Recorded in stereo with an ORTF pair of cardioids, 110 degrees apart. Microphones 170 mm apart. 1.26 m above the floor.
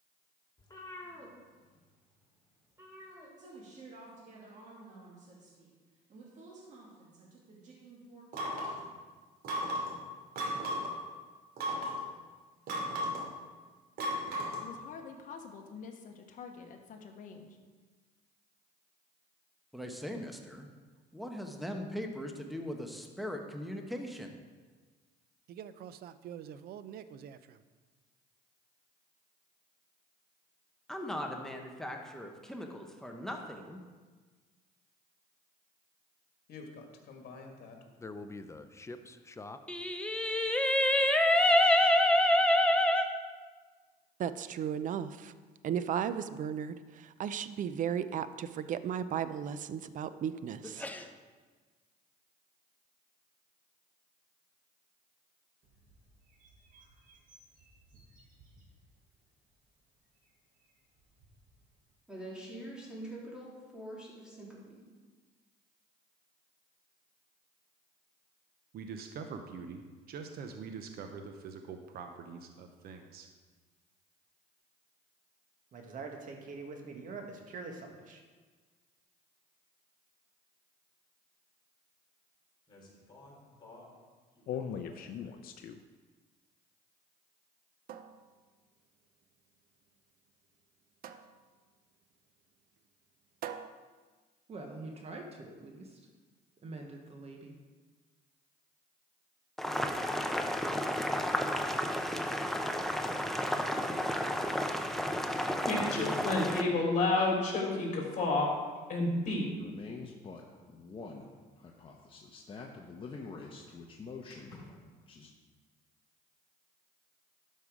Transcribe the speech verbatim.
So we sheared off together, arm in arm, so to speak. And with fullest confidence, I took the jigging fork. It was hardly possible to miss such a target at such a range. But I say, mister, what has them papers to do with a spirit communication? He got across that field as if old Nick was after him. I'm not a manufacturer of chemicals for nothing. You've got to come by at that. There will be the ship's shop. That's true enough. And if I was Bernard, I should be very apt to forget my Bible lessons about meekness. By the sheer centripetal force of syncope. We discover beauty just as we discover the physical properties of things. My desire to take Katie with me to Europe is purely selfish. Only if she wants to. Well, he tried to, at least, amended the lady. Then gave a loud, choking guffaw and beat. Remains but one hypothesis, that of the living race to which motion, which is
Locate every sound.
0.6 s a cat meowing: 25° left, 1.6 m; by 3.3 s 20° right, 4 m
3.4 s a woman speaking: 45° right, 2.5 m
8.3 s knocking: 65° right, 3 m
14.6 s a woman speaking: 55° left, 1.1 m
19.7 s a man speaking: straight ahead, 1.0 m
25.5 s a man speaking: 65° right, 0.6 m
30.9 s a woman speaking: 5° left, 1.1 m
36.5 s a woman speaking: 65° left, 1.8 m
38.0 s a man speaking: 15° left, 0.7 m
39.7 s singing: 5° left, 0.7 m
44.2 s a woman speaking: 50° right, 0.5 m
50.6 s a sneeze: 10° left, 0.9 m
55.6 s a bird: 55° right, 2 m
62.1 s a woman speaking: 5° right, 3.5 m
68.7 s a man speaking: 65° right, 0.9 m
75.7 s a man speaking: 50° right, 1.7 m
82.7 s a man speaking: 25° left, 4 m
84.5 s a man speaking: 60° left, 0.6 m
87.9 s a cupboard door: 60° right, 0.6 m
94.5 s a woman speaking: 40° right, 1.2 m
99.6 s boiling: straight ahead, 0.7 m
105.7 s a woman speaking: 45° left, 4 m
109.6 s a man speaking: 30° left, 1.0 m
114.3 s a splash: 20° left, 5 m